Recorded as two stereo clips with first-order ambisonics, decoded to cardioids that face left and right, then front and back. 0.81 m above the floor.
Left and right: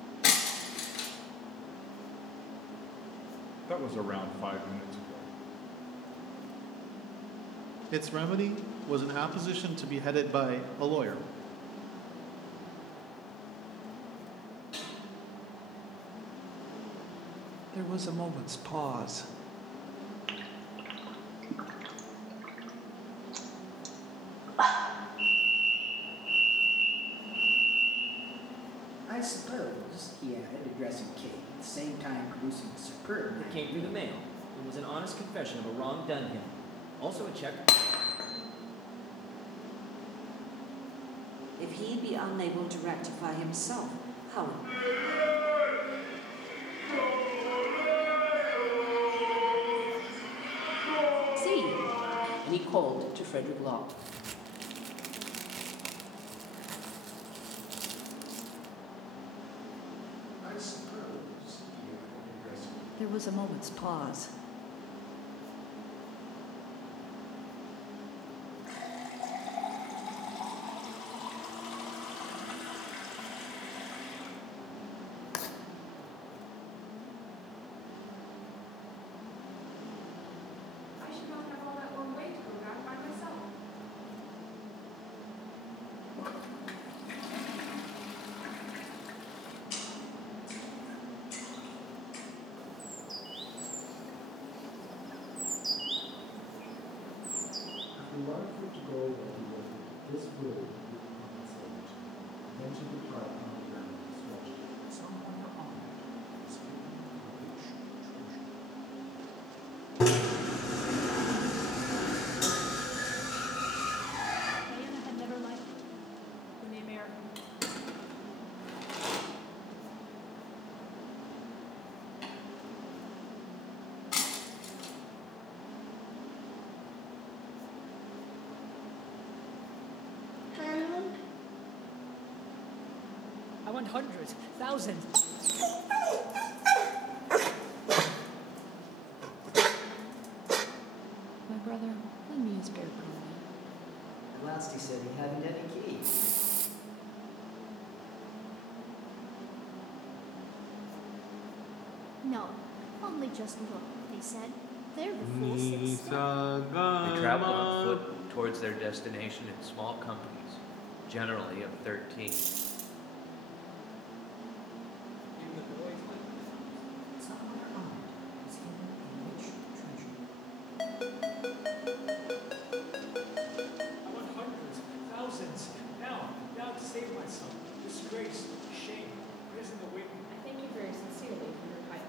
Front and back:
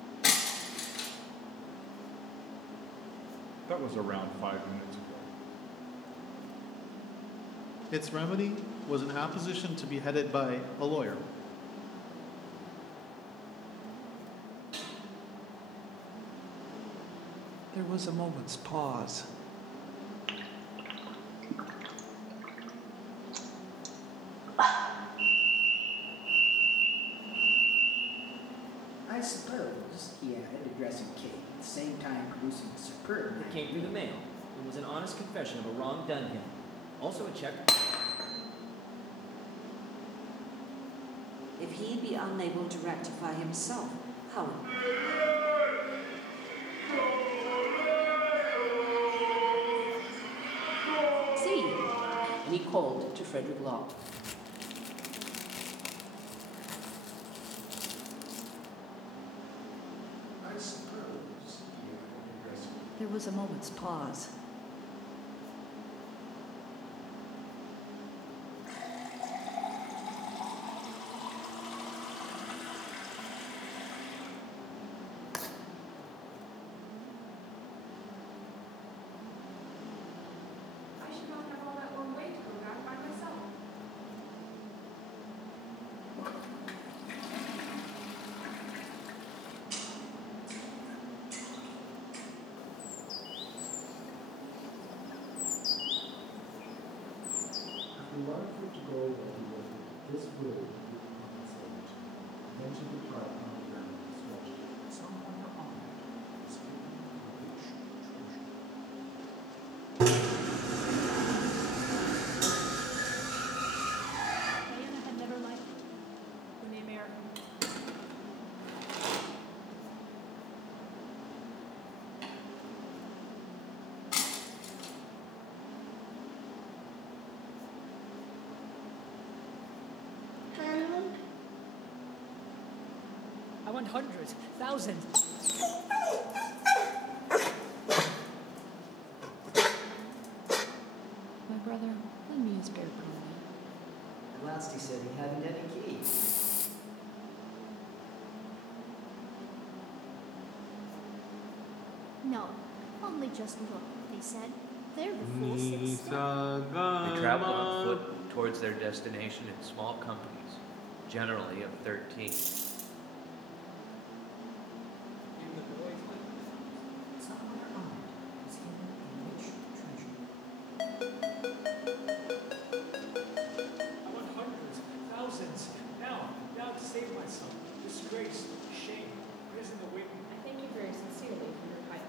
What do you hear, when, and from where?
0.2 s breaking glass: 60° left, 2 m
3.7 s a man speaking: 165° left, 1.2 m
7.9 s a man speaking: 65° right, 0.8 m
14.7 s a snare drum: 155° left, 6 m
17.7 s a woman speaking: 155° right, 0.8 m
20.3 s a gasp: 150° right, 1.1 m
25.2 s a fire alarm: 165° left, 6.5 m
29.1 s a man speaking: 5° left, 1.2 m
33.4 s a man speaking: 150° right, 0.9 m
37.7 s hammering: 70° left, 1.1 m
41.6 s a woman speaking: 125° right, 1.7 m
44.6 s singing: 165° left, 4 m
51.4 s a woman speaking: 105° left, 1.6 m
53.9 s a crack: 45° right, 0.5 m
60.4 s a man speaking: 170° left, 5.5 m
63.0 s a woman speaking: 75° left, 0.7 m
68.7 s a running tap: 50° left, 2.5 m
75.3 s writing: 95° left, 0.9 m
81.0 s a woman speaking: 160° left, 6 m
86.2 s a toilet flushing: 40° left, 1.0 m
89.7 s a splash: 125° left, 6.5 m
92.6 s a bird: 5° right, 0.7 m
98.0 s a man speaking: 150° left, 6.5 m
104.9 s a woman speaking: 130° right, 1.6 m
110.0 s a drill: 145° left, 3.5 m
114.7 s a woman speaking: 150° left, 1.2 m
117.4 s crushing: 170° left, 1.6 m
122.2 s tapping: 160° left, 4 m
124.1 s breaking glass: 40° left, 3 m
130.5 s a child speaking: 175° left, 0.8 m
133.7 s a man speaking: 130° right, 0.5 m
135.1 s a dog barking: 75° right, 0.5 m
141.5 s a woman speaking: 155° right, 0.7 m
144.3 s a man speaking: 115° left, 2.5 m
146.0 s a hiss: 50° right, 0.9 m
152.2 s a woman speaking: 145° right, 0.6 m
155.2 s singing: 75° left, 0.6 m
157.0 s a man speaking: 150° left, 0.9 m
162.3 s a dropped coin: 120° right, 1.6 m
165.4 s a woman speaking: 45° left, 2.5 m
167.2 s a woman speaking: 155° right, 3.5 m
170.8 s a ringtone: 25° left, 0.5 m
174.1 s a man speaking: 165° left, 2.5 m
180.3 s a woman speaking: 165° right, 3 m